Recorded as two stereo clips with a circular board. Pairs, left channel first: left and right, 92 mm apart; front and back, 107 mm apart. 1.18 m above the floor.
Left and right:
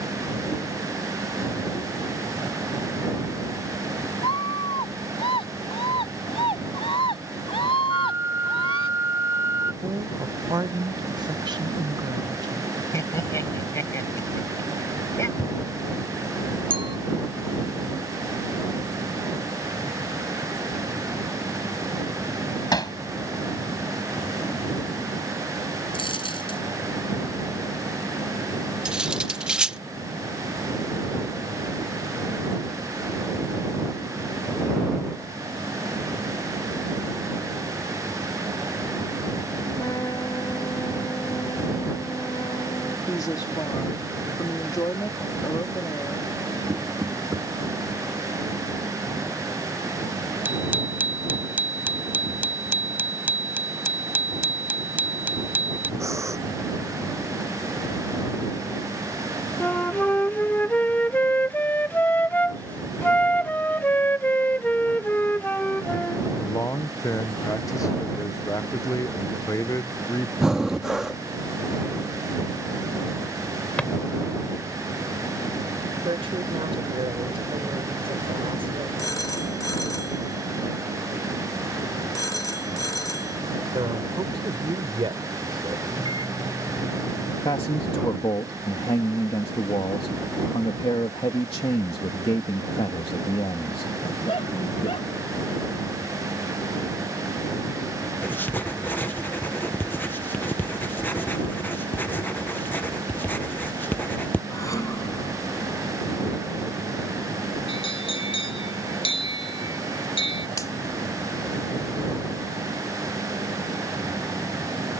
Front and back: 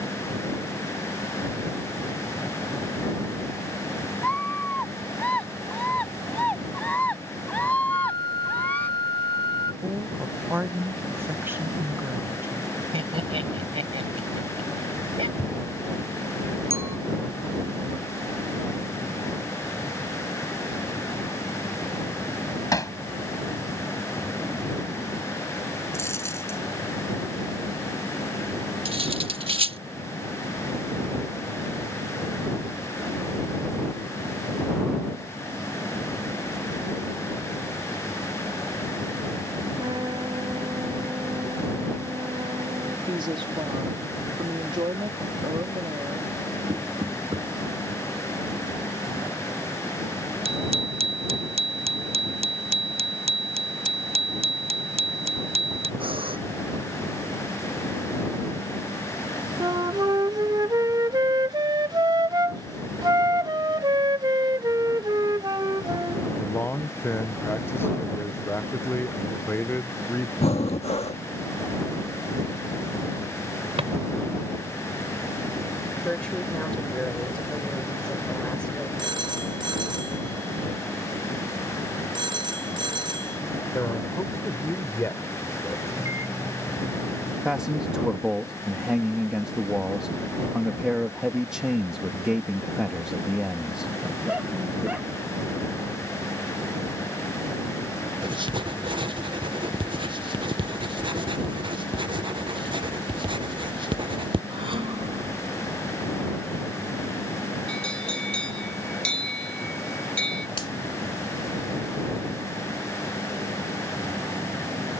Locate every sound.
4.2 s a scream: 75° left
7.9 s a flute: 30° right
9.8 s a woman speaking: 115° right
12.9 s laughter: 150° left
15.4 s a thud: 110° left
16.7 s a clink: 115° right
22.7 s hammering: 55° left
25.9 s a dropped coin: 65° left
28.9 s cutlery clinking: 170° right
39.8 s a trumpet: 135° left
43.1 s a woman speaking: 135° left
46.7 s knocking: 140° right
50.5 s a bicycle bell: 160° right
56.0 s breathing: 145° right
59.6 s a flute: 150° left
66.4 s a man speaking: 60° left
70.4 s breathing: 5° right
73.8 s a drawer: 165° left
76.0 s a woman speaking: 80° right
79.0 s a phone ringing: 140° left
83.7 s a man speaking: 65° right
85.9 s a microwave: 115° left
87.5 s a man speaking: 100° left
94.0 s a dog barking: 105° left
98.2 s writing: 155° left
104.5 s dishes clattering: 145° left
107.7 s a bell: 80° left
110.6 s a finger snap: 40° left